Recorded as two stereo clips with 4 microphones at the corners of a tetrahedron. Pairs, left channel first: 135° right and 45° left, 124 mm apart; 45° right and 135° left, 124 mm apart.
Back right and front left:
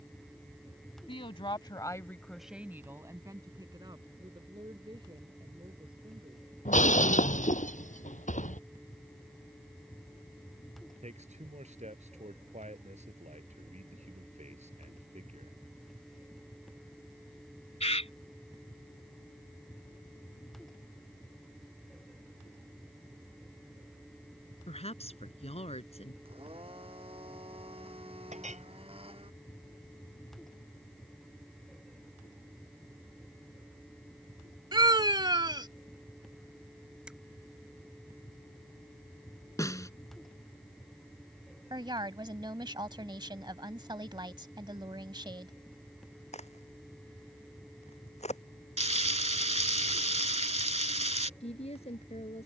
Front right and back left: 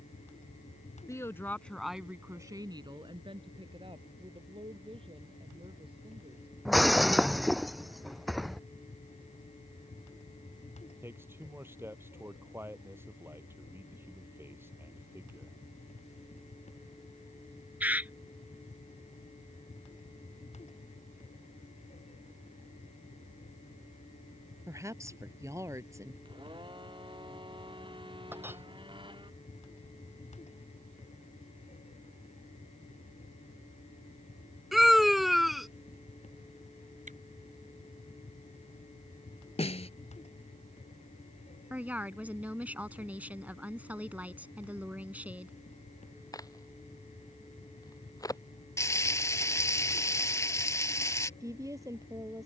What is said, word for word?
Theo dropped her ivory crochet needle and bent to pick it up with a blurred vision and nervous fingers. It takes two more steps toward quietness of light to read the human face and figure. Perhaps for yards and Her yard was a gnomish alternation of unsullied light and alluring shade. Devious and perilous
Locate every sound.
1.1 s a woman speaking: 105° right; by 6.5 s 95° left
6.7 s breaking glass: 135° right
11.0 s a man speaking: 65° left
17.8 s a bird: 150° right
24.7 s a woman speaking: 160° right
26.2 s a blender: 85° left
28.3 s a clink: 60° left
34.7 s a scream: 45° left
37.1 s chewing: 130° left
39.6 s a snare drum: 70° right
41.7 s a woman speaking: 65° left
46.3 s a crack: 105° right
48.8 s frying: 20° left
51.4 s a woman speaking: 165° right